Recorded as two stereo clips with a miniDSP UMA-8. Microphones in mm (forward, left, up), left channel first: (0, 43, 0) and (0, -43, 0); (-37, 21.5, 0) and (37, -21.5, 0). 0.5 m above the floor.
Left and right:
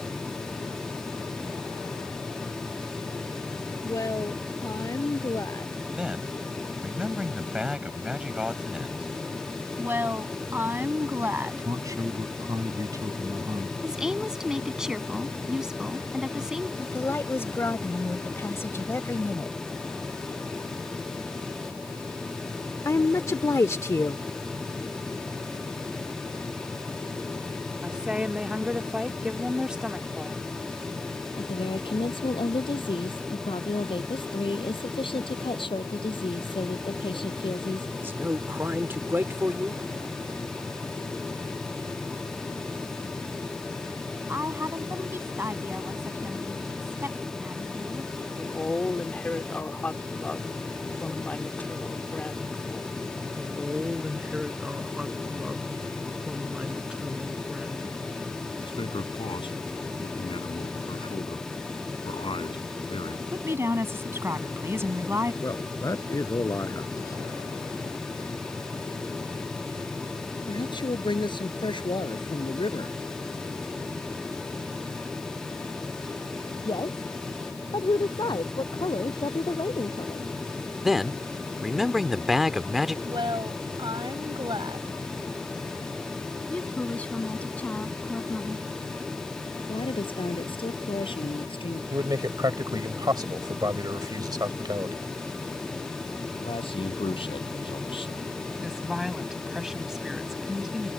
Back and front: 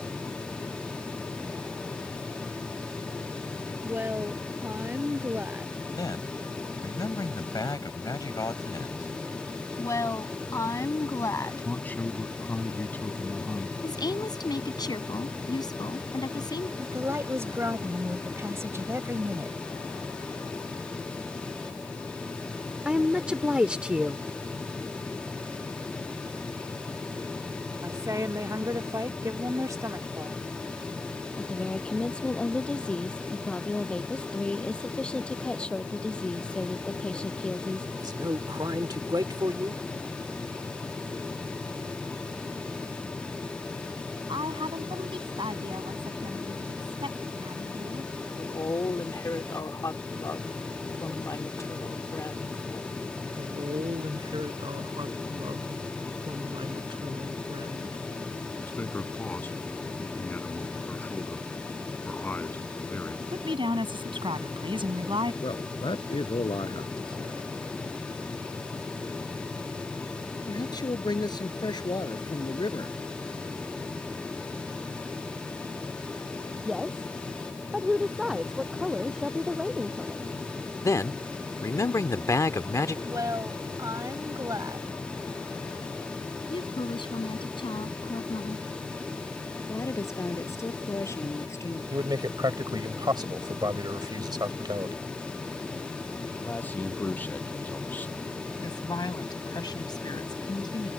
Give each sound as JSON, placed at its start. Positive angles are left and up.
{"t": 3.8, "sound": "a woman speaking", "azimuth_deg": 40}
{"t": 6.0, "sound": "a man speaking", "azimuth_deg": -170}
{"t": 9.8, "sound": "a woman speaking", "azimuth_deg": -160}
{"t": 11.6, "sound": "a man speaking", "azimuth_deg": -140}
{"t": 13.8, "sound": "a woman speaking", "azimuth_deg": -175}
{"t": 16.8, "sound": "a woman speaking", "azimuth_deg": 30}
{"t": 22.9, "sound": "a woman speaking", "azimuth_deg": 45}
{"t": 27.8, "sound": "a woman speaking", "azimuth_deg": -15}
{"t": 31.4, "sound": "a woman speaking", "azimuth_deg": 75}
{"t": 38.0, "sound": "a man speaking", "azimuth_deg": -35}
{"t": 44.3, "sound": "a woman speaking", "azimuth_deg": -30}
{"t": 48.4, "sound": "a woman speaking", "azimuth_deg": 150}
{"t": 53.4, "sound": "a woman speaking", "azimuth_deg": -15}
{"t": 58.6, "sound": "a man speaking", "azimuth_deg": 85}
{"t": 63.3, "sound": "a woman speaking", "azimuth_deg": -30}
{"t": 65.4, "sound": "a man speaking", "azimuth_deg": 140}
{"t": 70.5, "sound": "a man speaking", "azimuth_deg": 115}
{"t": 76.7, "sound": "a woman speaking", "azimuth_deg": 55}
{"t": 80.8, "sound": "a man speaking", "azimuth_deg": 180}
{"t": 83.0, "sound": "a woman speaking", "azimuth_deg": -75}
{"t": 86.5, "sound": "a woman speaking", "azimuth_deg": 160}
{"t": 89.7, "sound": "a woman speaking", "azimuth_deg": 95}
{"t": 91.9, "sound": "a man speaking", "azimuth_deg": -55}
{"t": 96.3, "sound": "a man speaking", "azimuth_deg": 80}
{"t": 98.6, "sound": "a woman speaking", "azimuth_deg": -175}